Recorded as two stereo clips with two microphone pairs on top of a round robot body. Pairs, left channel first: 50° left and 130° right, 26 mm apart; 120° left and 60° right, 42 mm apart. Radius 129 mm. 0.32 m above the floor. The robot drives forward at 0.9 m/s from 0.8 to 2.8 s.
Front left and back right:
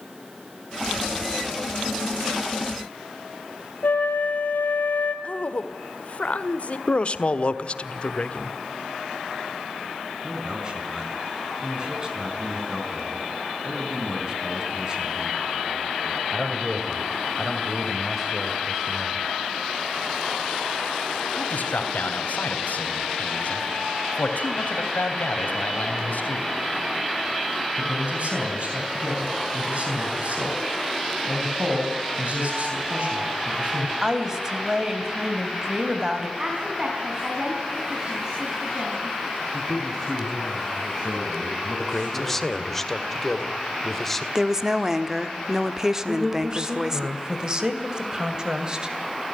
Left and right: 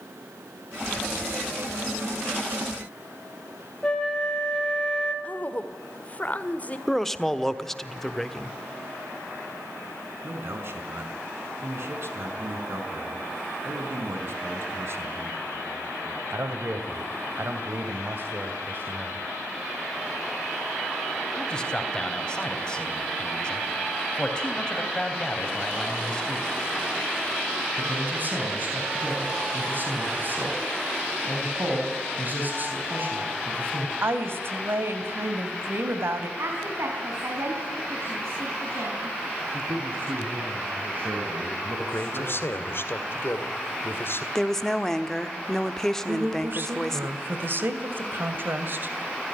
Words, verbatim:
Oh, Franzi. Throw a small locust into the rigging. I don't agree with you. I don't believe in muscular Christianity. Weapons drop down outside of the city, for too much of a crowd gathers when I land in the street. The belief sin is set together with the sin of the soul, and the whole exists the function of the sin. I used to lay and kind of dream about it. After breakfast, I went to the kitchen to sleep again. The grains of sand are stuck together with a sick. There was no anger, no impatience in the banker's voice. For the sake of the contrast,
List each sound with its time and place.
3.8 s a flute: 45° left, 2 m
5.2 s a woman speaking: 70° left, 1.8 m
6.9 s a man speaking: 30° left, 1.4 m
10.2 s a man speaking: 70° right, 4.5 m
16.3 s a man speaking: 45° right, 2.5 m
21.4 s a man speaking: 50° left, 3.5 m
27.8 s a man speaking: 95° right, 4.5 m
34.0 s a woman speaking: 65° right, 2.5 m
36.4 s a woman speaking: 65° right, 4.5 m
39.5 s a man speaking: 30° right, 4 m
41.8 s a man speaking: 130° left, 2.5 m
44.4 s a woman speaking: 155° right, 1.5 m
46.1 s a woman speaking: 75° right, 2.5 m